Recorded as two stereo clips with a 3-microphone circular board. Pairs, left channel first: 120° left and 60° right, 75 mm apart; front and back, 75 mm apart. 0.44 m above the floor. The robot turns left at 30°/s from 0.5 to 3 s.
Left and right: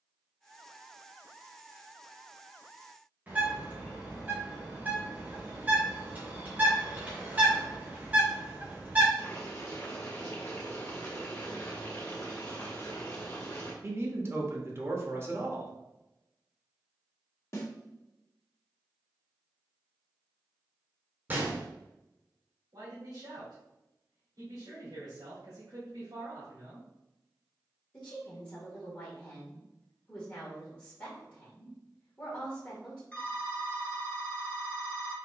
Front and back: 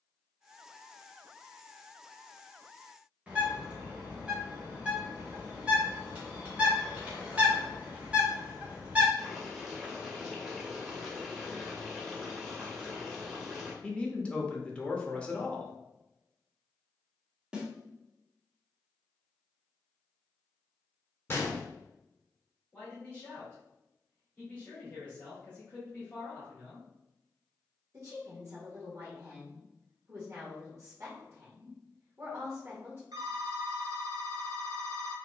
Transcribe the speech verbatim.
He needn't open the door for us at all. Why didn't he shout? He'd be sure to hear hisself, 'cause he couldn't be far off, you know. The chickens of a little white hen, who was now a little speckled hen, were all speckled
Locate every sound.
3.3 s a bird: 115° right, 1.6 m
9.2 s boiling: 95° left, 1.6 m
13.8 s a man speaking: 60° right, 1.0 m
17.5 s a snare drum: 105° left, 1.2 m
21.3 s a gunshot: 20° right, 1.2 m
22.7 s a man speaking: 70° right, 2 m
27.9 s a woman speaking: straight behind, 1.5 m
33.1 s a phone ringing: 175° right, 1.8 m